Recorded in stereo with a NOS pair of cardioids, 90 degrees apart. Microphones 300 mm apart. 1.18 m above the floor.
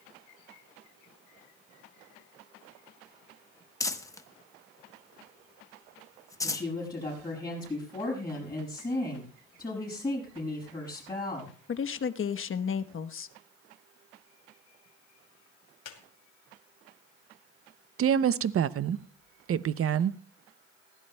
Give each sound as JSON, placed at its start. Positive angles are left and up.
{"t": 3.8, "sound": "crumpling", "azimuth_deg": 10, "distance_m": 1.0}
{"t": 6.4, "sound": "a woman speaking", "azimuth_deg": 15, "distance_m": 7.0}
{"t": 11.7, "sound": "a woman speaking", "azimuth_deg": 45, "distance_m": 1.1}
{"t": 15.8, "sound": "a squeak", "azimuth_deg": 55, "distance_m": 2.5}
{"t": 18.0, "sound": "a woman speaking", "azimuth_deg": -50, "distance_m": 0.7}